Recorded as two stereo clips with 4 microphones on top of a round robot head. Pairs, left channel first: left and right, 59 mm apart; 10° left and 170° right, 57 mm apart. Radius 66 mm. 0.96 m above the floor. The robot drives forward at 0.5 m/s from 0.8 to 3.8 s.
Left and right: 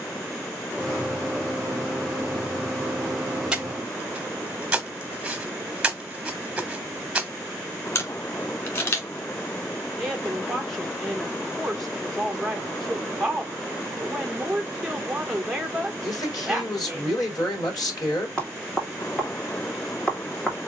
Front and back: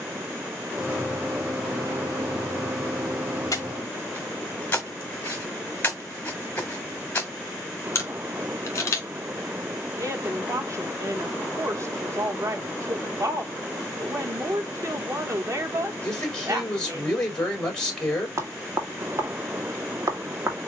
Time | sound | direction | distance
3.5 | breathing | 20° right | 0.7 m
8.0 | a camera shutter | 50° left | 2 m
10.0 | a woman speaking | straight behind | 1.5 m
16.0 | a man speaking | 80° left | 3 m
18.4 | knocking | 160° left | 1.6 m